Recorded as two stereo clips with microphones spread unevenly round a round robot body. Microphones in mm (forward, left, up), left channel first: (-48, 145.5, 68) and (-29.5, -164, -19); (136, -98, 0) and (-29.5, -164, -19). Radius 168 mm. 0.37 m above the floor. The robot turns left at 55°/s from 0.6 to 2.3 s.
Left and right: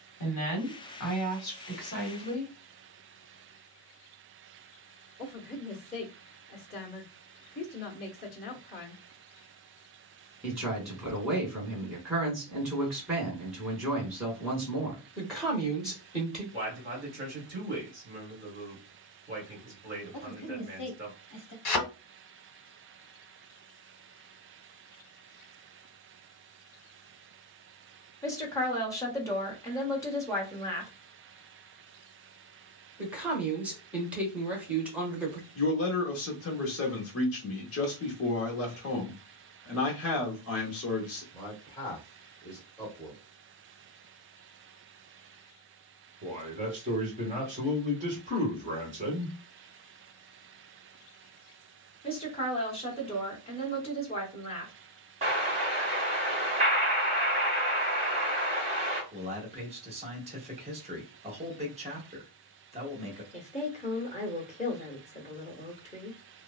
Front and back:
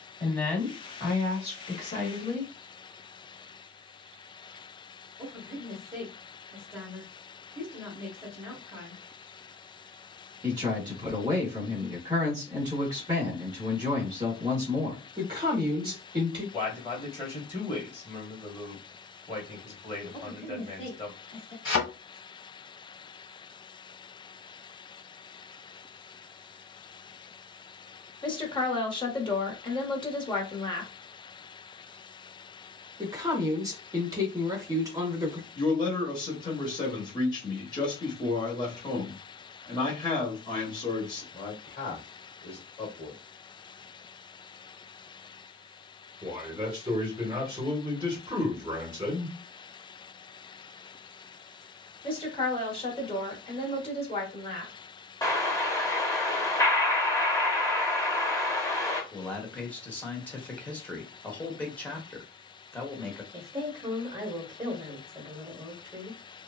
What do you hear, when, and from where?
0.2 s a woman speaking: 105° left, 1.4 m; by 2.5 s 10° left, 1.4 m
5.2 s a woman speaking: 155° left, 0.9 m
10.4 s a man speaking: 145° right, 1.3 m
15.2 s a man speaking: 150° right, 0.9 m
16.5 s a man speaking: 40° right, 1.7 m
20.1 s a woman speaking: 80° left, 1.1 m
21.6 s a thud: 65° left, 1.1 m
28.2 s a woman speaking: 10° right, 0.8 m
33.0 s a man speaking: 130° right, 1.0 m
35.5 s a man speaking: 75° left, 0.9 m
41.3 s a man speaking: straight ahead, 1.4 m
46.2 s a man speaking: 105° right, 1.7 m
52.0 s a woman speaking: 10° left, 1.2 m
55.2 s an explosion: 50° right, 1.3 m
59.1 s a man speaking: 65° right, 1.0 m
63.3 s a woman speaking: 175° left, 0.9 m